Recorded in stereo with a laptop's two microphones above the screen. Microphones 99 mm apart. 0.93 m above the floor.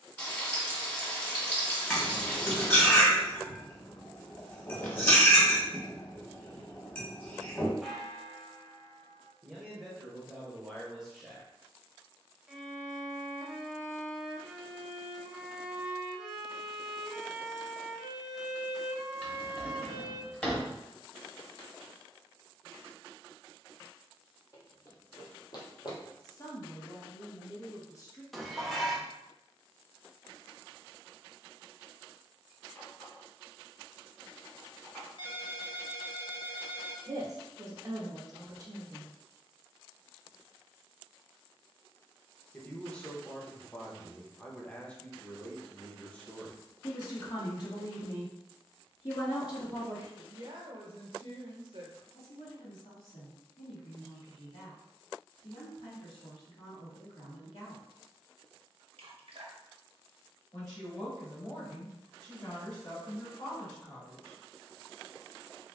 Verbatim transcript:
Young inventor looks out over the wireless shack. Some were going in the middle of the street. This was Eleanor's opportunity. If you were so far from me, I would ask you to relate to me your story. He was too cunning to believe me. He went out to the public. The piano was in tune and said, as he would have himself said, any greenhorn could do that. The young planter's horse had gone over the ground and galloped. When she awoke in the morning, she found herself in her father's cottage.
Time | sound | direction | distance
0.2 | frying | 20° left (ahead or behind) | 1.6 m
1.9 | cutlery clinking | 20° left (ahead or behind) | 1.5 m
7.8 | a bell | centre (ahead or behind) | 0.6 m
9.4 | a man speaking | centre (ahead or behind) | 0.6 m
12.5 | a violin | 5° right (ahead or behind) | 0.7 m
19.2 | a drawer | 10° left (ahead or behind) | 1.1 m
24.5 | running footsteps | 35° left (ahead or behind) | 1.4 m
26.2 | a woman speaking | 35° left (ahead or behind) | 0.7 m
28.3 | dishes clattering | centre (ahead or behind) | 0.6 m
32.8 | a running tap | 30° left (ahead or behind) | 2.0 m
35.2 | a ringtone | 60° left (ahead or behind) | 0.6 m
37.1 | a woman speaking | 35° right (ahead or behind) | 0.9 m
42.5 | a man speaking | 10° left (ahead or behind) | 0.7 m
46.8 | a woman speaking | 45° left (ahead or behind) | 1.5 m
50.2 | a woman speaking | 55° right (ahead or behind) | 0.8 m
52.1 | a woman speaking | 75° left (ahead or behind) | 2.0 m
59.0 | dripping | 75° right (ahead or behind) | 0.8 m
60.5 | a woman speaking | 40° left (ahead or behind) | 2.0 m